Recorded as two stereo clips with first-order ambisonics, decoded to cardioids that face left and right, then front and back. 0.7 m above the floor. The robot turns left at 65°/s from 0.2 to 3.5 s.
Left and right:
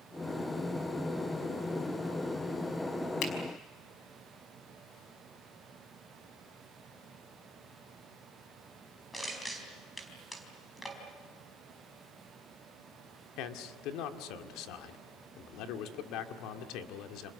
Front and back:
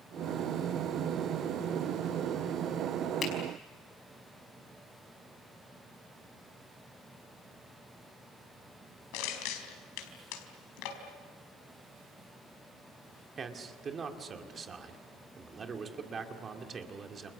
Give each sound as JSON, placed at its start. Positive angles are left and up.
{"t": 3.2, "sound": "a finger snap", "azimuth_deg": 60, "distance_m": 5.0}
{"t": 9.1, "sound": "crushing", "azimuth_deg": 5, "distance_m": 4.0}
{"t": 13.4, "sound": "a man speaking", "azimuth_deg": 115, "distance_m": 2.0}